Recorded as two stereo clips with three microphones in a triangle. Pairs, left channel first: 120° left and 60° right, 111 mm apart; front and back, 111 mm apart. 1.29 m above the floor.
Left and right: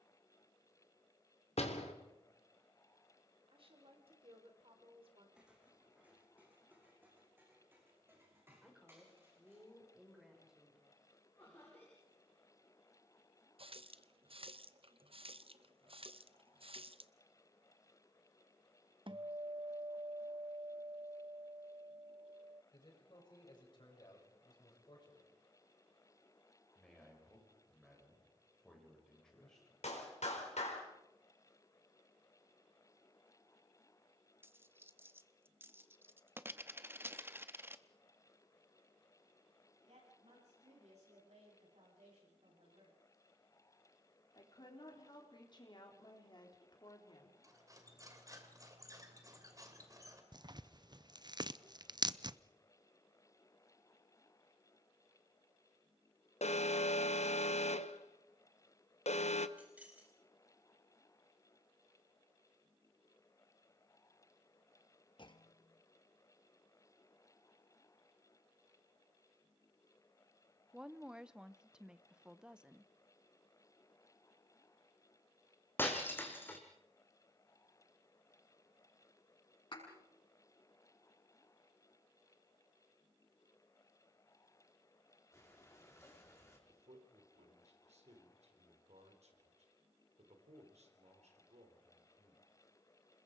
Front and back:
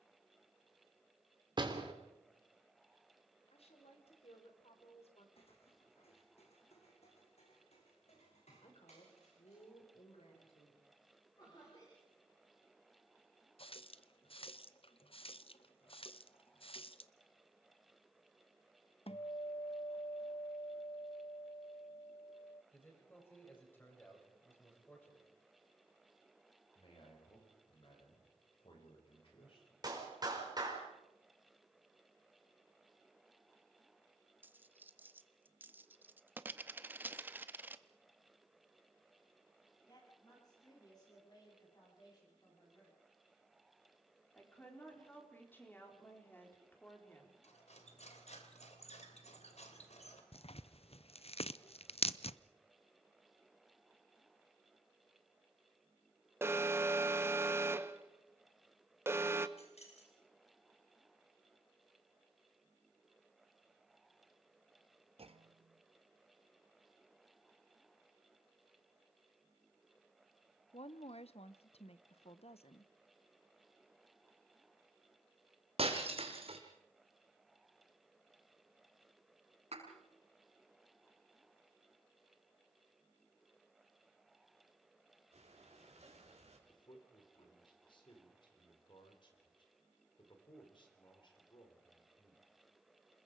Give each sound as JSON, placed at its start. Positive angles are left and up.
{"t": 1.6, "sound": "a door slam", "azimuth_deg": 135, "distance_m": 2.5}
{"t": 3.5, "sound": "a woman speaking", "azimuth_deg": -25, "distance_m": 3.5}
{"t": 5.4, "sound": "footsteps", "azimuth_deg": 20, "distance_m": 4.0}
{"t": 8.6, "sound": "a woman speaking", "azimuth_deg": 25, "distance_m": 5.5}
{"t": 11.4, "sound": "laughter", "azimuth_deg": 50, "distance_m": 5.5}
{"t": 13.6, "sound": "a running tap", "azimuth_deg": -30, "distance_m": 0.7}
{"t": 19.1, "sound": "a guitar", "azimuth_deg": -20, "distance_m": 0.8}
{"t": 22.7, "sound": "a man speaking", "azimuth_deg": 70, "distance_m": 7.5}
{"t": 26.8, "sound": "a man speaking", "azimuth_deg": 35, "distance_m": 7.0}
{"t": 29.8, "sound": "a clap", "azimuth_deg": 125, "distance_m": 4.5}
{"t": 34.4, "sound": "a dropped coin", "azimuth_deg": -115, "distance_m": 0.8}
{"t": 39.9, "sound": "a woman speaking", "azimuth_deg": -55, "distance_m": 10.0}
{"t": 44.4, "sound": "a woman speaking", "azimuth_deg": 70, "distance_m": 4.5}
{"t": 47.4, "sound": "cutlery clinking", "azimuth_deg": 0, "distance_m": 3.0}
{"t": 50.3, "sound": "tearing paper", "azimuth_deg": -15, "distance_m": 0.5}
{"t": 56.4, "sound": "an alarm", "azimuth_deg": 110, "distance_m": 0.9}
{"t": 59.6, "sound": "keys jangling", "azimuth_deg": 15, "distance_m": 4.5}
{"t": 65.2, "sound": "a clunk", "azimuth_deg": 155, "distance_m": 1.1}
{"t": 70.7, "sound": "a woman speaking", "azimuth_deg": 25, "distance_m": 0.8}
{"t": 75.8, "sound": "breaking glass", "azimuth_deg": -170, "distance_m": 2.5}
{"t": 79.7, "sound": "a thud", "azimuth_deg": 165, "distance_m": 6.5}
{"t": 85.3, "sound": "breathing", "azimuth_deg": -175, "distance_m": 4.0}
{"t": 86.7, "sound": "a man speaking", "azimuth_deg": -45, "distance_m": 3.5}